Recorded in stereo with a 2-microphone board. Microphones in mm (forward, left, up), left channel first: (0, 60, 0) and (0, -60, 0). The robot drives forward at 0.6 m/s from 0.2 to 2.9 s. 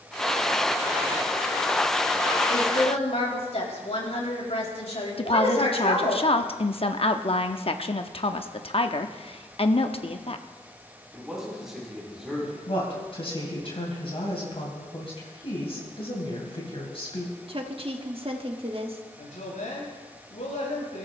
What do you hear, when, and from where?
2.5 s a woman speaking: 55° left (ahead or behind), 4 m; by 6.2 s 60° left (ahead or behind), 4 m
5.2 s a woman speaking: 50° left (ahead or behind), 0.9 m
11.1 s a man speaking: 5° right (ahead or behind), 5.5 m
12.7 s a woman speaking: 50° left (ahead or behind), 3.5 m
17.5 s a woman speaking: 50° right (ahead or behind), 1.4 m
19.2 s a woman speaking: 85° left, 6 m